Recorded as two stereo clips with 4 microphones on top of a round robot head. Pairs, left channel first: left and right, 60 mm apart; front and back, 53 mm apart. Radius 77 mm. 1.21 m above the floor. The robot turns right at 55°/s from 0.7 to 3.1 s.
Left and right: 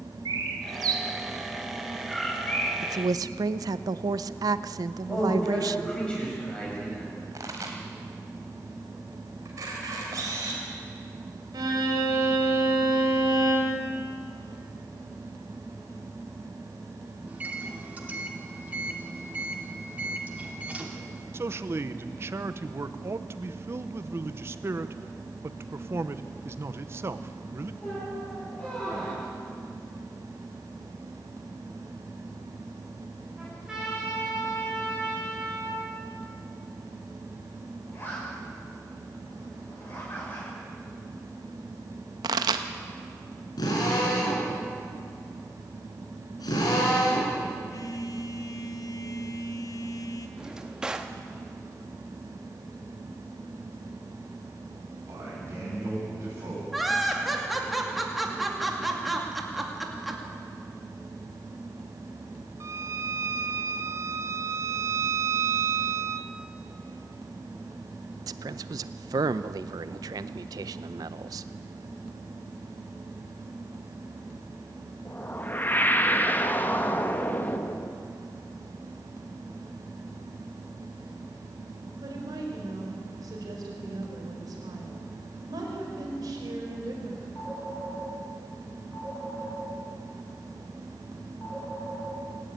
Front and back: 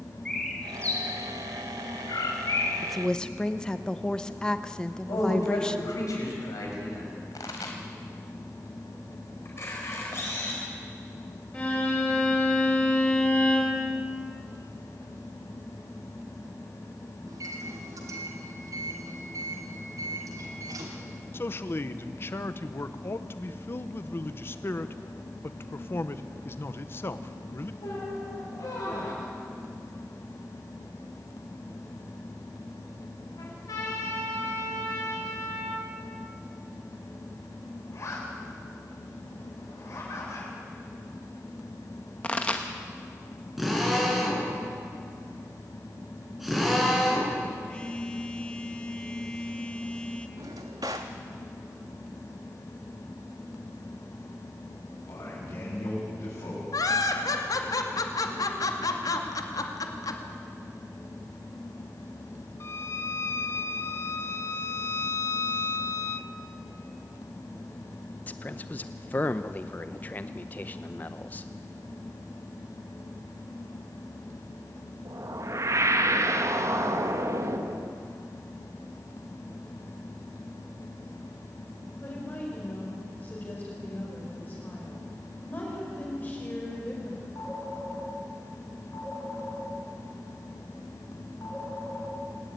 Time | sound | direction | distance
0.2 | a bird | 80° right | 2.0 m
2.8 | a woman speaking | 95° right | 0.6 m
5.1 | a man speaking | 10° left | 6 m
7.3 | a pop | 40° right | 1.7 m
9.4 | a camera shutter | 50° right | 4 m
11.5 | a violin | 70° right | 5 m
17.3 | a microwave | 155° right | 2.5 m
21.3 | a man speaking | 45° right | 0.9 m
27.8 | a squeak | 10° left | 8.5 m
33.4 | a trumpet | 10° right | 6 m
37.9 | a zipper | 25° left | 6.5 m
42.2 | a pop | 75° right | 0.7 m
43.6 | a drill | 95° left | 5.5 m
47.7 | a phone buzzing | 70° left | 1.5 m
50.4 | a drawer | 165° right | 0.7 m
55.1 | a man speaking | 40° right | 8 m
56.7 | laughter | straight ahead | 2 m
62.6 | a violin | 45° right | 0.7 m
68.3 | a man speaking | 65° right | 0.5 m
75.0 | a whoosh | 150° left | 1.2 m
82.0 | a woman speaking | 65° right | 5 m
87.3 | a phone ringing | 30° left | 7 m